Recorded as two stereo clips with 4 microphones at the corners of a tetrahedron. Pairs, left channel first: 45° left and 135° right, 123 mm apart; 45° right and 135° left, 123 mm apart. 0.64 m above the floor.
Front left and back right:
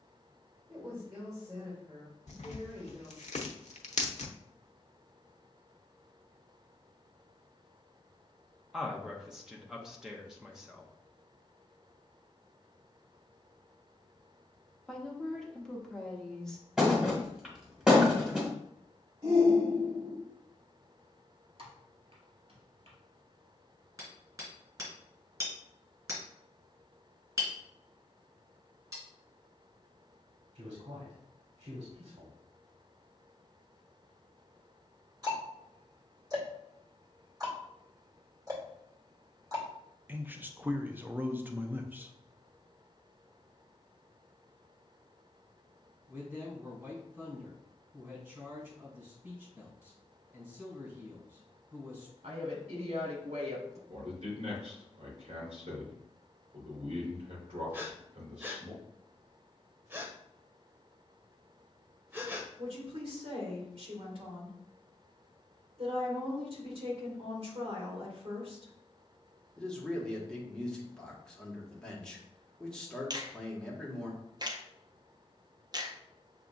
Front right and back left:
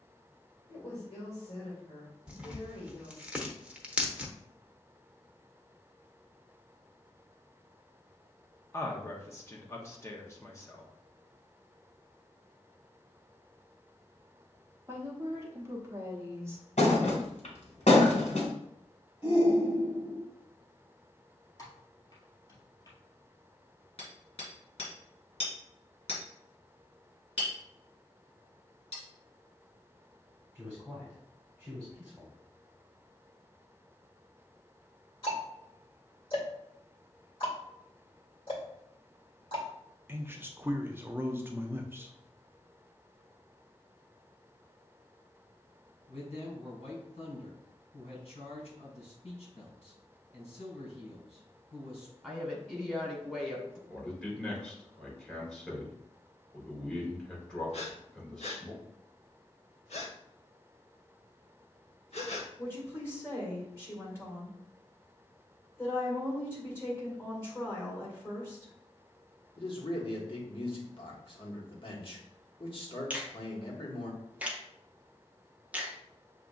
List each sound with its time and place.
0.7 s a woman speaking: 75° right, 2 m
2.3 s tearing paper: 55° left, 0.7 m
8.7 s a man speaking: 50° right, 0.8 m
14.9 s a woman speaking: 120° left, 1.0 m
16.8 s a thud: 50° right, 1.4 m
19.2 s a shout: 85° right, 3 m
21.6 s typing on a keyboard: 100° right, 1.9 m
24.0 s hammering: 75° right, 2.5 m
30.6 s a man speaking: 135° right, 1.4 m
35.2 s ticking: 80° right, 2 m
40.1 s a man speaking: 170° left, 0.5 m
46.1 s a man speaking: 70° right, 2.5 m
52.2 s a woman speaking: 130° right, 1.7 m
53.9 s a man speaking: 120° right, 3 m
57.7 s breathing: 65° right, 0.7 m
62.6 s a woman speaking: 110° right, 2 m
69.6 s a man speaking: 35° right, 1.4 m
73.1 s a finger snap: 155° right, 0.5 m